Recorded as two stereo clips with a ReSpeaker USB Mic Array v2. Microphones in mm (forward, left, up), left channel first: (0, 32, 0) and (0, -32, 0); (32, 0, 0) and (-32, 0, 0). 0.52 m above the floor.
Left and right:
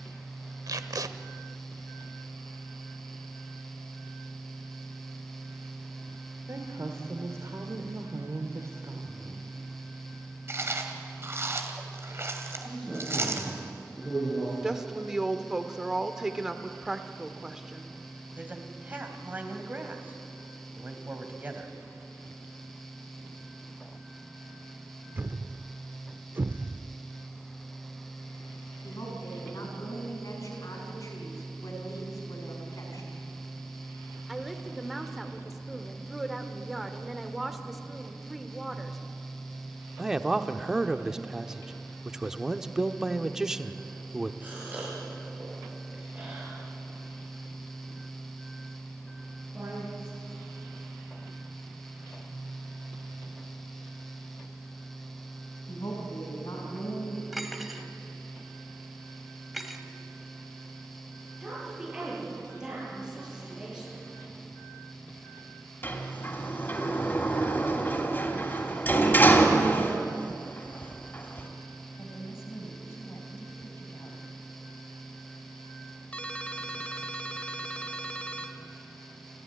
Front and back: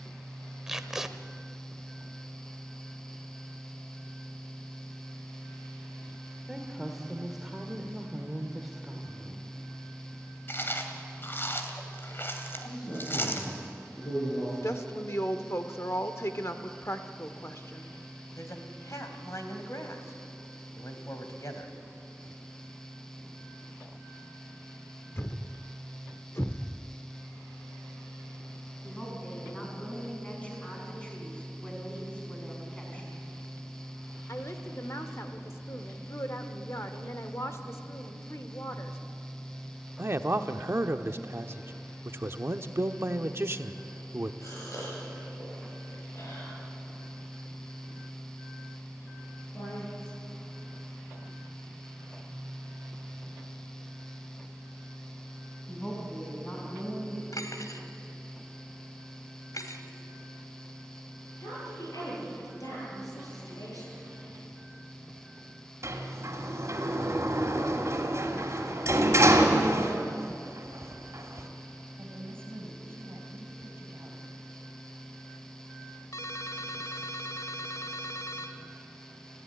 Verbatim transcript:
Ein fast Kabel in der Reihe mit Garten. Just when the old folks are all taken up with practical questions. There's a cat lying in the grass. We went forward together. Okay, not only venture out of the trees when leaves were no protection. I lifted the mouse out with a spoon and threw it out in the yard, and then I washed the spoon in three waters. I have often heard of this passage, which was once built by a magician who was...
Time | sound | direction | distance
0.7 | tape being pulled | 100° right | 0.9 m
6.5 | a woman speaking | 95° right | 1.6 m
10.5 | chewing | 50° right | 2 m
12.7 | a man speaking | 10° left | 7.5 m
14.6 | a woman speaking | 15° right | 1.1 m
18.4 | a man speaking | 30° right | 2.5 m
25.2 | a thud | 40° right | 0.5 m
28.8 | a woman speaking | 70° left | 6 m
34.3 | a woman speaking | 5° right | 1.7 m
40.0 | a man speaking | 165° right | 0.9 m
44.4 | a gasp | 30° right | 7.5 m
49.5 | a woman speaking | 25° right | 9 m
55.7 | a woman speaking | 70° left | 4.5 m
57.3 | cutlery clinking | 5° right | 1.6 m
61.4 | a woman speaking | 15° right | 9.5 m
65.8 | a sliding door | 145° left | 2.5 m
72.0 | a woman speaking | 130° left | 3.5 m
76.1 | a ringtone | 20° left | 1.4 m